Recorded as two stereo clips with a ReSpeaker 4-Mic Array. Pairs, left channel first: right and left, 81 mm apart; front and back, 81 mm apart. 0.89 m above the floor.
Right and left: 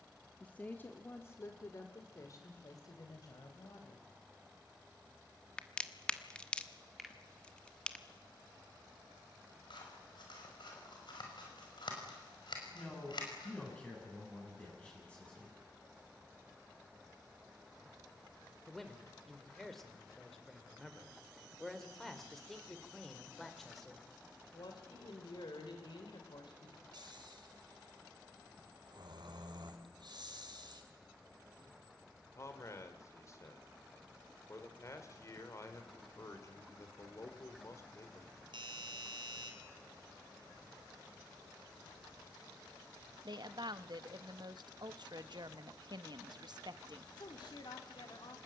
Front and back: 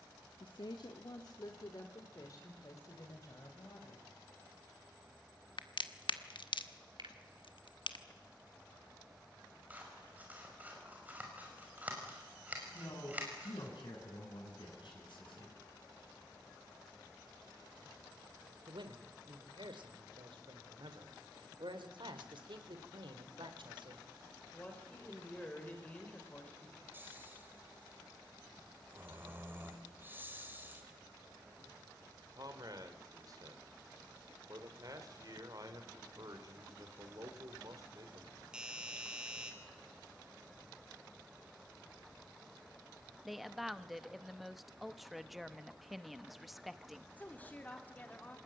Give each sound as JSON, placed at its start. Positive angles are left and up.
{"t": 0.4, "sound": "a woman speaking", "azimuth_deg": -15, "distance_m": 1.4}
{"t": 5.6, "sound": "a crack", "azimuth_deg": -15, "distance_m": 1.2}
{"t": 7.0, "sound": "a finger snap", "azimuth_deg": 180, "distance_m": 2.5}
{"t": 9.7, "sound": "scissors", "azimuth_deg": -110, "distance_m": 5.5}
{"t": 12.7, "sound": "a man speaking", "azimuth_deg": -15, "distance_m": 6.5}
{"t": 18.7, "sound": "a man speaking", "azimuth_deg": -175, "distance_m": 3.5}
{"t": 24.5, "sound": "a woman speaking", "azimuth_deg": -70, "distance_m": 4.0}
{"t": 26.9, "sound": "snoring", "azimuth_deg": 115, "distance_m": 3.0}
{"t": 32.4, "sound": "a man speaking", "azimuth_deg": -140, "distance_m": 3.5}
{"t": 38.5, "sound": "a doorbell", "azimuth_deg": 100, "distance_m": 3.5}
{"t": 43.2, "sound": "a woman speaking", "azimuth_deg": 90, "distance_m": 1.2}
{"t": 47.2, "sound": "a woman speaking", "azimuth_deg": -70, "distance_m": 3.0}